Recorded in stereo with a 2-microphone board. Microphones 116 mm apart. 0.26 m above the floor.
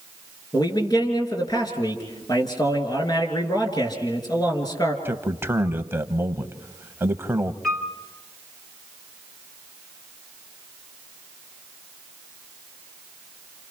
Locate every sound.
0.5 s a man speaking: 35° left (ahead or behind), 4 m
5.0 s a man speaking: 20° right (ahead or behind), 1.2 m
7.6 s a piano: 5° left (ahead or behind), 2 m